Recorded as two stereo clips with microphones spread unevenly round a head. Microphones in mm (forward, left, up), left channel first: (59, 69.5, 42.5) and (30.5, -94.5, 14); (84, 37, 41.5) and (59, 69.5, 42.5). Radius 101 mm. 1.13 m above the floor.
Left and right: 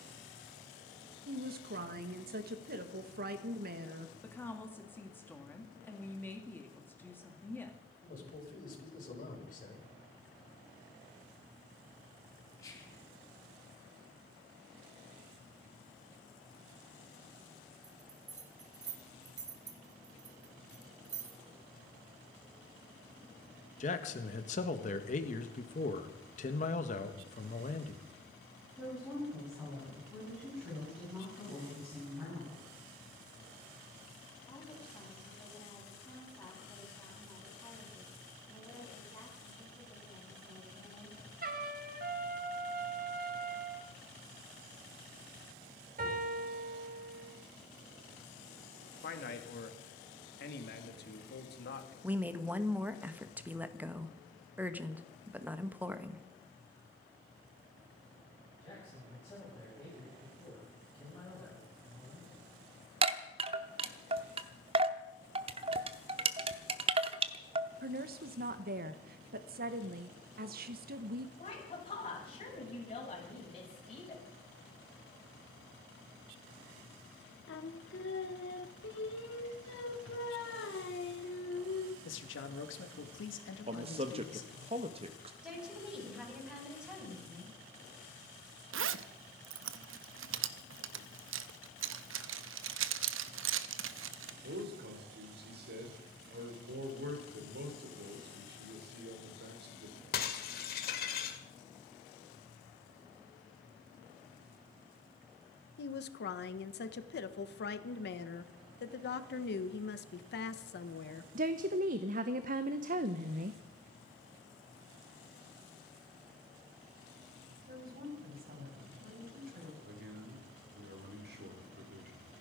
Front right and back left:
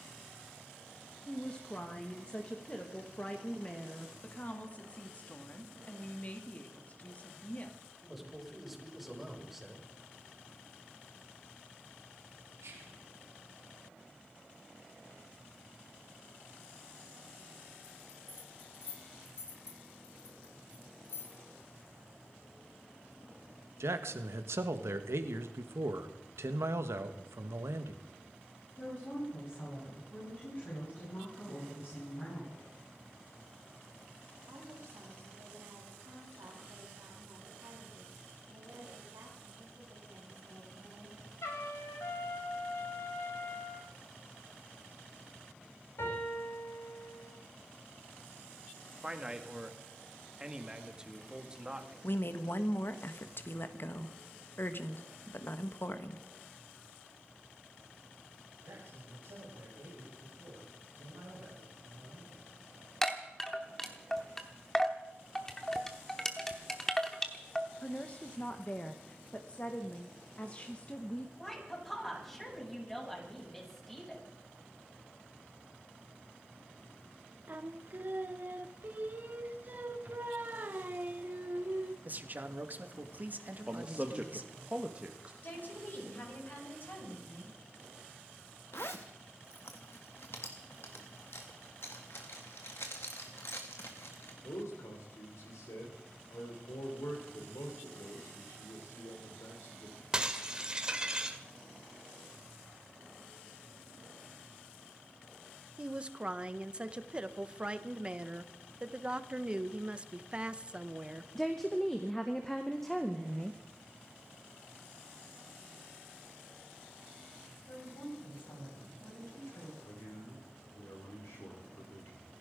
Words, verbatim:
He was crying in such a pitiful, frightened manner. The car was at Seedstoren, and we may be able to do something yet. Let's pull through this, this alone, he said. Jackson had settled there eight years before, ten miles out from the landing. There was one place, however, where the two trails did not go over the same ground. All the sons were going to have contact with the town of the Holiday, and where the Jackson took the things they were finite or any magnitude holds not. We made one more effort to be let go, urgent but not imploring. Jackson had settled there eight years before, ten miles out. Her nurse was not there, but suddenly, as she stood weeping, "Why, Papa, surely you know I mean Miss Stevens." I'm gonna be Mister John Rokesmith will please enter. On the subject of politics. Don't you mean having a family tongue with me? Those costumes, he said, are more work than most of those which you will see on the Jackson. He was crying in such a pitiful, frightened manner that the doctor knew he must be fast somewhere. Don't you believe in having a permanent home, Henry?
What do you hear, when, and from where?
1.3 s a woman speaking: 125° right, 1.6 m
4.2 s a woman speaking: straight ahead, 2 m
8.0 s a man speaking: 40° left, 6 m
12.6 s whispering: 155° left, 3 m
17.8 s a bell: 55° right, 1.5 m
23.8 s a man speaking: 135° left, 1.4 m
28.8 s a woman speaking: 15° right, 9.5 m
34.5 s a woman speaking: 160° left, 9 m
41.4 s a trumpet: 65° right, 2 m
46.0 s a piano: 65° right, 6 m
49.0 s a man speaking: 55° left, 2.0 m
52.0 s a woman speaking: 20° right, 1.4 m
58.6 s a man speaking: 160° left, 8.5 m
63.0 s a chime: 125° right, 0.7 m
67.8 s a woman speaking: 120° right, 1.2 m
71.4 s a woman speaking: 25° left, 8 m
77.5 s singing: 85° left, 1.3 m
82.0 s a man speaking: 85° left, 2 m
83.7 s a man speaking: 160° right, 1.4 m
85.4 s a woman speaking: 15° right, 8 m
88.7 s a zipper: 125° right, 0.6 m
94.4 s a man speaking: 80° right, 3.5 m
100.1 s breaking glass: 55° left, 2 m
105.8 s a woman speaking: 65° left, 1.4 m
111.3 s a woman speaking: 140° right, 0.7 m
117.7 s a woman speaking: 65° right, 6.5 m
119.8 s a man speaking: 80° right, 4 m